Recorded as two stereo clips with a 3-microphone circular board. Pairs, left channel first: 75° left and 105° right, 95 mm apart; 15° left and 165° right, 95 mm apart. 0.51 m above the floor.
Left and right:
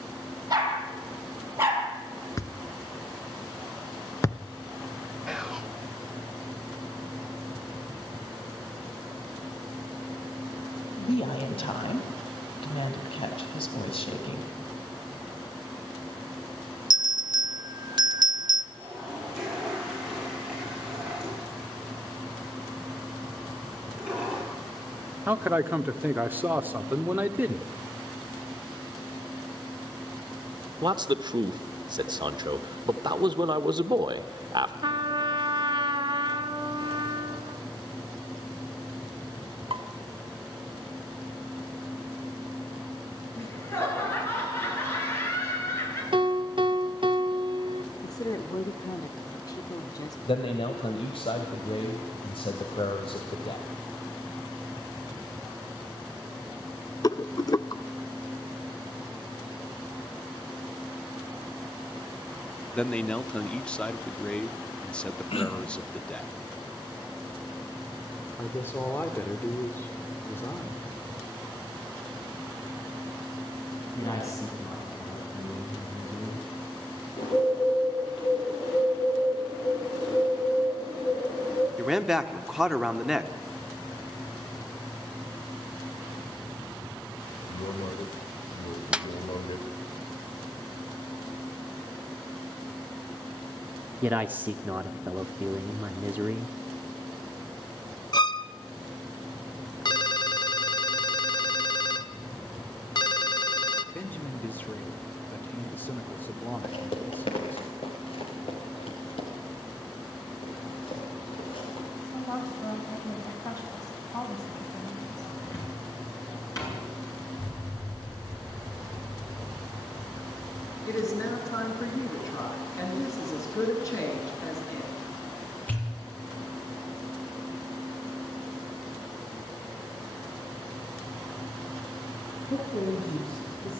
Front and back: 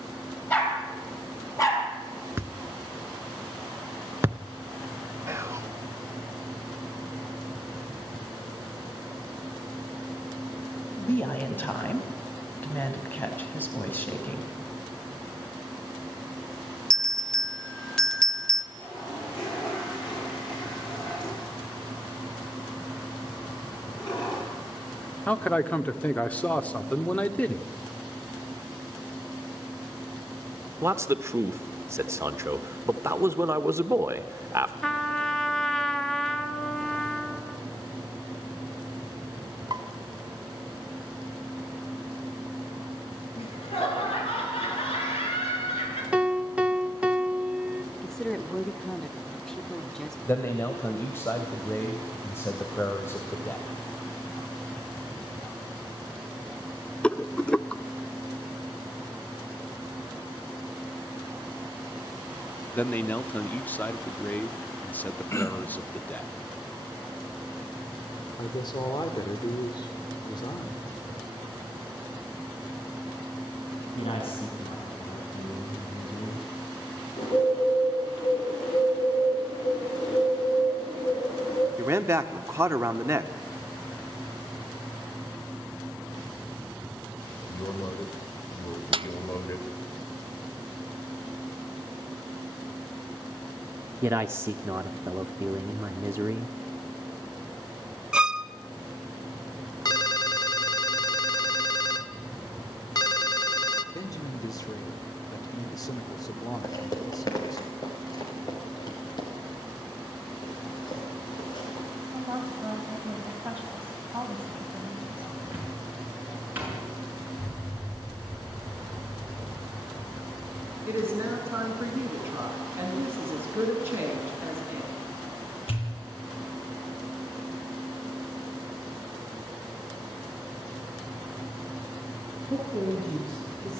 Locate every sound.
0.5 s a dog barking: 50° right, 6 m; by 1.8 s 35° right, 4.5 m
2.4 s a thud: 130° left, 1.2 m
5.3 s whispering: 175° left, 0.8 m
11.0 s a woman speaking: 85° left, 3.5 m
16.9 s a bell: 65° right, 1.0 m
18.7 s a toilet flushing: 20° right, 10 m
25.3 s a man speaking: 50° right, 0.9 m
30.8 s a man speaking: 115° right, 1.1 m
34.8 s a trumpet: 70° right, 1.0 m
39.7 s a pop: 125° right, 1.4 m
43.4 s laughter: 10° left, 8.5 m
46.1 s a piano: 90° right, 0.6 m
47.9 s a woman speaking: 100° left, 1.0 m
50.3 s a man speaking: 80° left, 2.0 m
57.0 s a rattle: 90° left, 0.6 m
62.7 s a man speaking: 25° left, 0.7 m
65.3 s throat clearing: 75° left, 1.5 m
68.4 s a woman speaking: 20° left, 1.3 m
74.0 s a man speaking: 20° left, 4.5 m
77.2 s a bird: 40° left, 9 m
81.8 s a man speaking: 175° left, 1.2 m
87.4 s a man speaking: 70° left, 2.5 m
88.9 s a snare drum: straight behind, 0.6 m
94.0 s a man speaking: 150° right, 0.7 m
98.1 s a violin: 115° left, 0.6 m
99.8 s a ringtone: 50° left, 0.8 m
103.9 s a man speaking: 15° left, 1.6 m
106.6 s footsteps: 65° left, 4 m; by 111.9 s 50° left, 6.5 m
112.1 s a woman speaking: 125° left, 4 m
115.4 s a cupboard door: 125° left, 7 m
117.4 s an explosion: 10° left, 6 m
120.8 s a woman speaking: 130° left, 5 m
125.7 s a pop: straight ahead, 7 m
132.5 s a woman speaking: 100° left, 5 m